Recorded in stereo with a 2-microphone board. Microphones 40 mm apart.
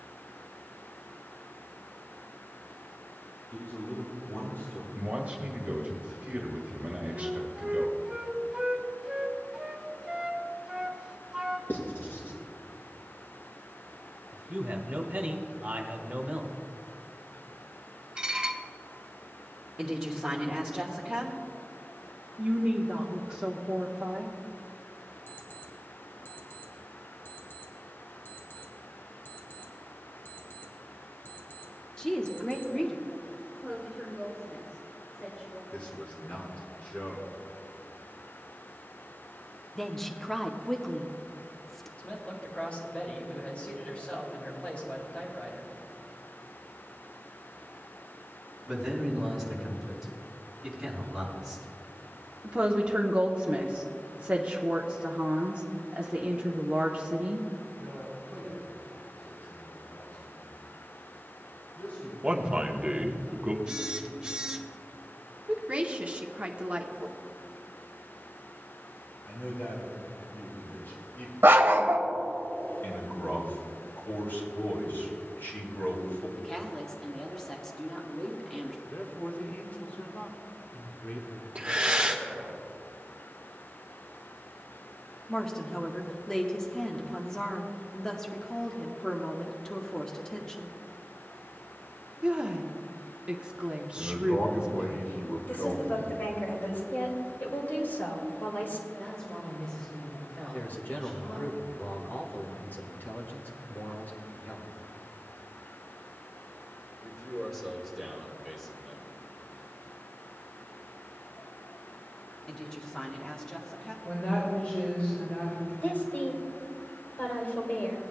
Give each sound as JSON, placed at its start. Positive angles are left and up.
{"t": 3.5, "sound": "a man speaking", "side_deg": 55, "distance_m": 1.9}
{"t": 4.9, "sound": "a man speaking", "side_deg": -45, "distance_m": 2.0}
{"t": 7.1, "sound": "a flute", "side_deg": -20, "distance_m": 0.8}
{"t": 11.7, "sound": "writing", "side_deg": 85, "distance_m": 2.5}
{"t": 14.3, "sound": "a man speaking", "side_deg": -45, "distance_m": 1.4}
{"t": 18.2, "sound": "dishes clattering", "side_deg": -20, "distance_m": 1.4}
{"t": 19.8, "sound": "a woman speaking", "side_deg": -15, "distance_m": 1.0}
{"t": 22.4, "sound": "a woman speaking", "side_deg": -20, "distance_m": 1.0}
{"t": 25.3, "sound": "an alarm clock", "side_deg": 75, "distance_m": 1.2}
{"t": 32.0, "sound": "a woman speaking", "side_deg": 20, "distance_m": 0.9}
{"t": 33.5, "sound": "a woman speaking", "side_deg": 10, "distance_m": 1.8}
{"t": 35.7, "sound": "a man speaking", "side_deg": 40, "distance_m": 1.3}
{"t": 39.8, "sound": "a woman speaking", "side_deg": 10, "distance_m": 0.7}
{"t": 42.0, "sound": "a man speaking", "side_deg": 35, "distance_m": 3.0}
{"t": 48.7, "sound": "a man speaking", "side_deg": -10, "distance_m": 4.0}
{"t": 52.4, "sound": "a woman speaking", "side_deg": -25, "distance_m": 0.9}
{"t": 57.8, "sound": "a man speaking", "side_deg": 60, "distance_m": 3.0}
{"t": 62.2, "sound": "a man speaking", "side_deg": -25, "distance_m": 0.9}
{"t": 63.7, "sound": "a phone buzzing", "side_deg": -20, "distance_m": 0.9}
{"t": 65.5, "sound": "a woman speaking", "side_deg": -30, "distance_m": 0.8}
{"t": 69.2, "sound": "a man speaking", "side_deg": 55, "distance_m": 3.0}
{"t": 71.4, "sound": "a dog barking", "side_deg": -65, "distance_m": 0.6}
{"t": 72.8, "sound": "a man speaking", "side_deg": 70, "distance_m": 2.5}
{"t": 76.4, "sound": "a woman speaking", "side_deg": 15, "distance_m": 1.2}
{"t": 78.9, "sound": "a man speaking", "side_deg": 45, "distance_m": 1.1}
{"t": 81.5, "sound": "breathing", "side_deg": -30, "distance_m": 1.2}
{"t": 85.3, "sound": "a woman speaking", "side_deg": 20, "distance_m": 0.8}
{"t": 92.2, "sound": "a woman speaking", "side_deg": -25, "distance_m": 0.8}
{"t": 94.0, "sound": "a man speaking", "side_deg": 50, "distance_m": 2.5}
{"t": 95.5, "sound": "a woman speaking", "side_deg": 60, "distance_m": 2.0}
{"t": 96.9, "sound": "a woman speaking", "side_deg": 60, "distance_m": 1.9}
{"t": 98.9, "sound": "a woman speaking", "side_deg": 20, "distance_m": 2.0}
{"t": 100.5, "sound": "a man speaking", "side_deg": 55, "distance_m": 1.4}
{"t": 107.0, "sound": "a man speaking", "side_deg": 5, "distance_m": 2.0}
{"t": 112.5, "sound": "a woman speaking", "side_deg": 20, "distance_m": 0.9}
{"t": 114.0, "sound": "a woman speaking", "side_deg": 40, "distance_m": 1.8}
{"t": 115.8, "sound": "a woman speaking", "side_deg": 55, "distance_m": 2.5}